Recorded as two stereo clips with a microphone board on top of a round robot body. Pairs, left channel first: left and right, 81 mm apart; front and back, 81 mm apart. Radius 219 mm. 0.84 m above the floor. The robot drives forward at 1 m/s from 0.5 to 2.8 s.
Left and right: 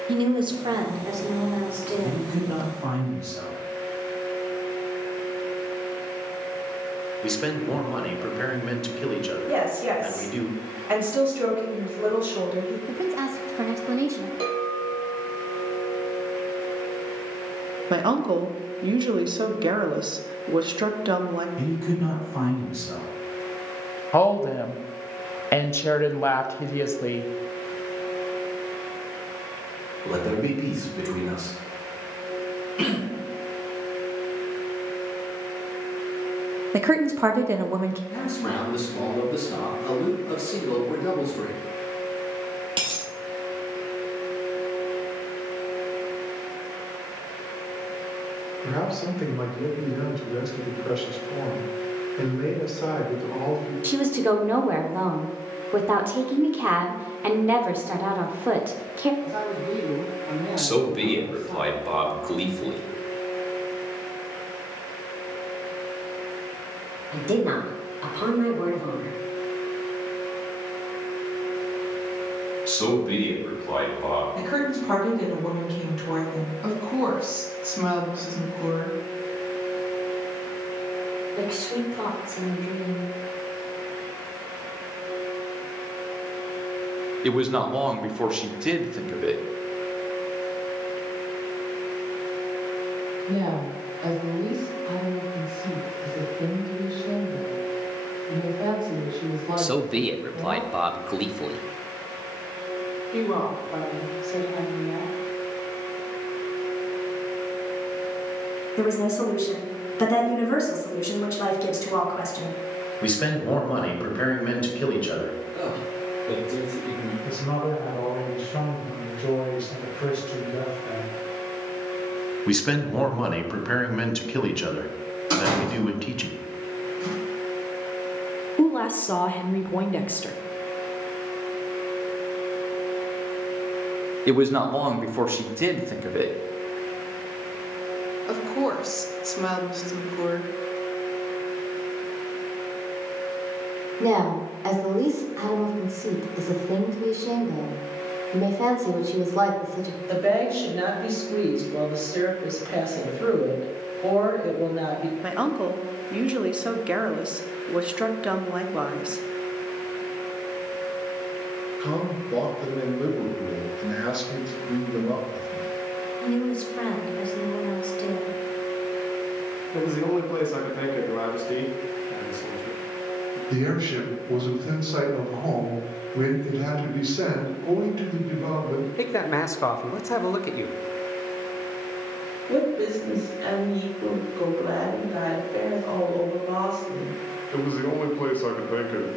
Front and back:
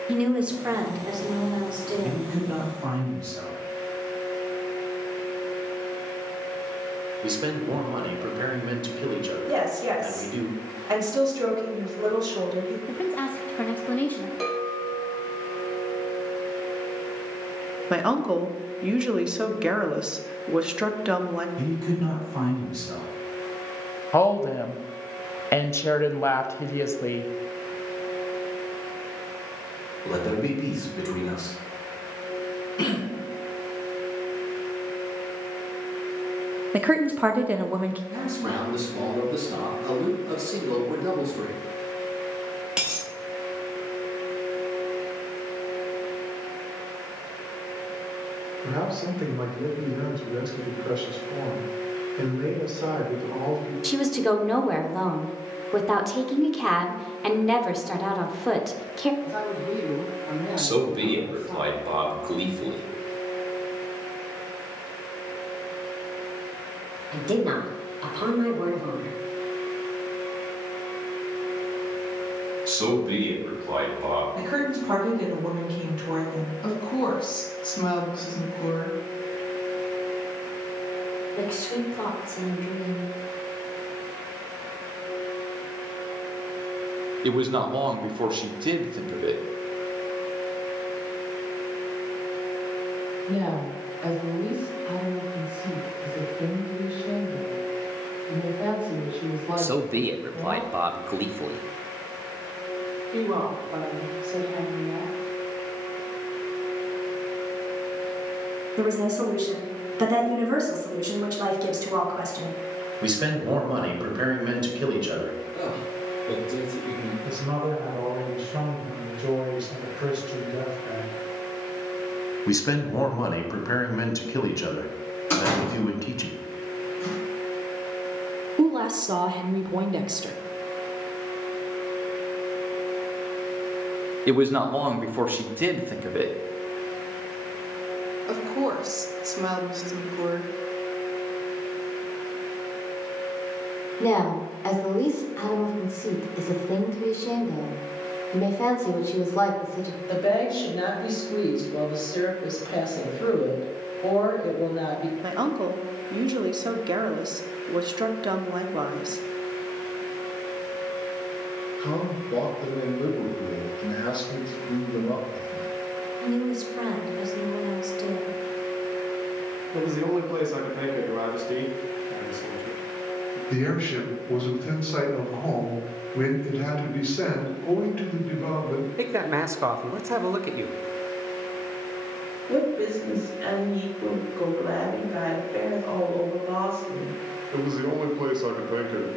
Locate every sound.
0.1 s a woman speaking: 105° right, 0.6 m; by 2.3 s 165° right, 2 m
2.0 s a man speaking: 100° right, 0.9 m; by 3.5 s 145° right, 1.2 m
7.2 s a man speaking: 170° left, 0.9 m
9.5 s a woman speaking: 155° right, 1.6 m
12.9 s a woman speaking: 60° right, 0.6 m
14.4 s a clink: 90° right, 0.6 m
17.9 s a woman speaking: 100° right, 0.6 m
21.6 s a man speaking: 145° right, 1.9 m
24.1 s a woman speaking: 45° left, 0.6 m
30.1 s a man speaking: 45° right, 1.5 m
32.8 s throat clearing: 20° right, 1.5 m
36.7 s a woman speaking: 125° right, 0.6 m
38.1 s a man speaking: 150° left, 2 m
42.8 s a dropped coin: 100° right, 0.6 m
48.6 s a man speaking: 175° right, 1.8 m
53.8 s a woman speaking: 95° right, 0.9 m
59.2 s a man speaking: 110° right, 1.9 m
60.6 s a man speaking: straight behind, 1.1 m
67.1 s a woman speaking: 150° right, 1.4 m
72.7 s a man speaking: 160° left, 2 m
74.3 s a woman speaking: straight behind, 1.9 m
76.6 s a woman speaking: 20° right, 1.5 m
81.3 s a woman speaking: 65° right, 2.5 m
87.2 s a man speaking: 170° right, 0.6 m
93.3 s a woman speaking: 105° right, 1.8 m
99.6 s a man speaking: 160° right, 0.6 m
103.1 s a woman speaking: 175° left, 1.8 m
108.8 s a woman speaking: 145° left, 1.4 m
113.0 s a man speaking: 160° left, 1.1 m
115.5 s a man speaking: 40° right, 2 m
117.2 s a man speaking: 165° left, 1.1 m
122.5 s a man speaking: 10° left, 0.8 m
125.3 s a door slam: 65° right, 2 m
128.6 s a woman speaking: 155° left, 0.6 m
134.3 s a man speaking: 130° right, 0.7 m
138.3 s a woman speaking: 175° left, 0.9 m
144.0 s a woman speaking: 50° right, 1.1 m
150.1 s a woman speaking: 35° right, 1.6 m
155.2 s a woman speaking: 165° right, 0.6 m
161.8 s a man speaking: 10° right, 1.4 m
166.2 s a woman speaking: 160° left, 1.0 m
169.7 s a man speaking: 150° left, 1.5 m
173.5 s a man speaking: 70° right, 1.6 m
179.0 s a man speaking: 135° left, 0.6 m
182.5 s a woman speaking: 120° right, 1.7 m
187.5 s a man speaking: 160° left, 0.8 m